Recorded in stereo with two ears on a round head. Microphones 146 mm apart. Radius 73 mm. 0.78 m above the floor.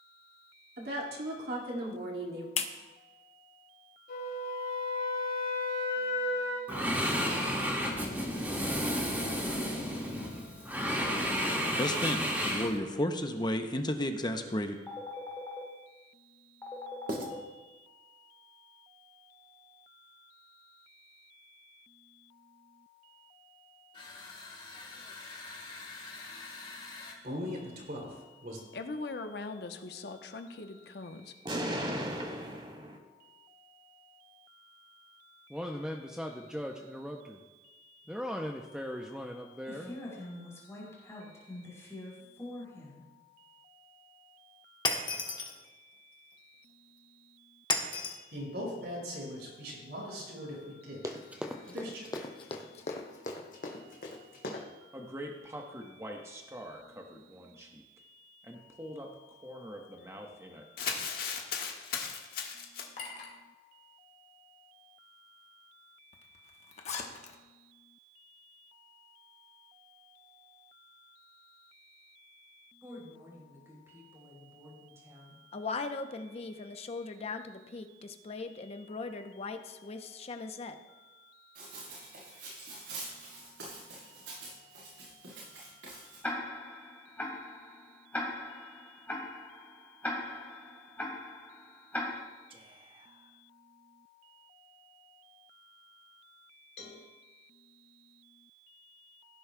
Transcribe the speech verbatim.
About two o'clock in the morning, they... Just then, the warrior forced his way into the exasperated... Only at the twelfth was... Everywhere around us we saw truncated cones. One of the men beside the judge interrupted. There aren't any fairies running up there. The fear of him was wiped out in the fear for him. Being both bad sailors, we should want a steward if we did. But there's just... A great puckered white scar covered one cheek and pulled up the corner of the mouth in a... Good morning, the good people in Bordentown. A wide open V from the shoulder down to the peak displayed an embroidered white Swiss chemisette.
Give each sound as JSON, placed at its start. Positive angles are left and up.
{"t": 0.8, "sound": "a woman speaking", "side_deg": -70, "distance_m": 2.0}
{"t": 2.6, "sound": "a clap", "side_deg": 40, "distance_m": 0.7}
{"t": 4.1, "sound": "a flute", "side_deg": 60, "distance_m": 4.0}
{"t": 6.7, "sound": "breathing", "side_deg": -10, "distance_m": 1.9}
{"t": 11.8, "sound": "a man speaking", "side_deg": 25, "distance_m": 0.7}
{"t": 14.9, "sound": "a phone ringing", "side_deg": 15, "distance_m": 1.5}
{"t": 17.1, "sound": "writing", "side_deg": -55, "distance_m": 1.6}
{"t": 23.9, "sound": "crushing", "side_deg": 30, "distance_m": 2.5}
{"t": 27.2, "sound": "a man speaking", "side_deg": -55, "distance_m": 3.0}
{"t": 28.7, "sound": "a woman speaking", "side_deg": 70, "distance_m": 0.9}
{"t": 31.4, "sound": "an explosion", "side_deg": -30, "distance_m": 1.3}
{"t": 35.5, "sound": "a man speaking", "side_deg": -5, "distance_m": 0.6}
{"t": 39.7, "sound": "a woman speaking", "side_deg": 20, "distance_m": 5.0}
{"t": 44.9, "sound": "breaking glass", "side_deg": 25, "distance_m": 1.1}
{"t": 48.3, "sound": "a man speaking", "side_deg": -75, "distance_m": 5.5}
{"t": 51.0, "sound": "running footsteps", "side_deg": -20, "distance_m": 1.2}
{"t": 54.9, "sound": "a man speaking", "side_deg": -15, "distance_m": 1.0}
{"t": 60.8, "sound": "crumpling", "side_deg": 60, "distance_m": 1.6}
{"t": 63.0, "sound": "a clink", "side_deg": 45, "distance_m": 2.5}
{"t": 66.1, "sound": "a zipper", "side_deg": 45, "distance_m": 1.1}
{"t": 72.8, "sound": "a woman speaking", "side_deg": -15, "distance_m": 3.5}
{"t": 75.5, "sound": "a woman speaking", "side_deg": 40, "distance_m": 0.7}
{"t": 81.5, "sound": "running footsteps", "side_deg": -65, "distance_m": 6.0}
{"t": 86.2, "sound": "ticking", "side_deg": 10, "distance_m": 1.9}
{"t": 92.5, "sound": "whispering", "side_deg": -35, "distance_m": 1.2}
{"t": 96.8, "sound": "a cowbell", "side_deg": 75, "distance_m": 1.9}